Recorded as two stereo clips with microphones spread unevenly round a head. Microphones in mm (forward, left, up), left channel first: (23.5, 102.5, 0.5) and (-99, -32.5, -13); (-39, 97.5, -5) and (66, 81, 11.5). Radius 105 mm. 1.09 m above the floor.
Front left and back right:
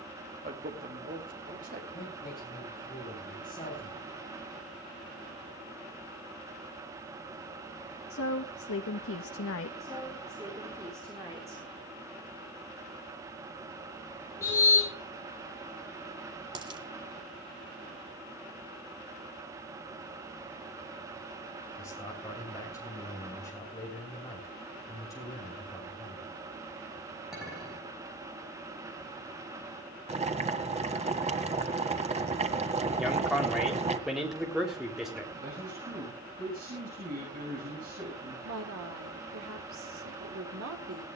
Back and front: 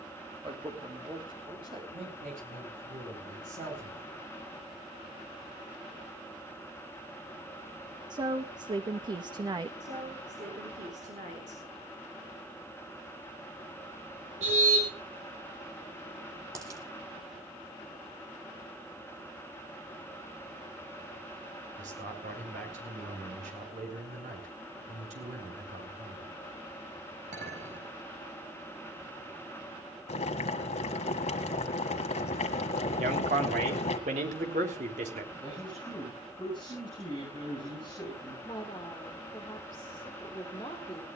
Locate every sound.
0.4 s a man speaking: 75° right, 2.5 m; by 1.8 s 80° right, 3.5 m
1.9 s a man speaking: 25° right, 9.5 m
8.1 s a woman speaking: 45° left, 1.2 m
9.8 s a woman speaking: 55° right, 3.5 m
14.4 s a car horn: 30° right, 6.5 m
16.6 s a dropped coin: 65° right, 1.5 m
21.8 s a man speaking: 30° right, 6.5 m
27.3 s a clink: 45° right, 6 m
30.1 s boiling: 175° left, 1.8 m
33.0 s a man speaking: 45° right, 3.5 m
35.4 s a man speaking: 80° right, 6.5 m
38.5 s a woman speaking: 120° right, 3.5 m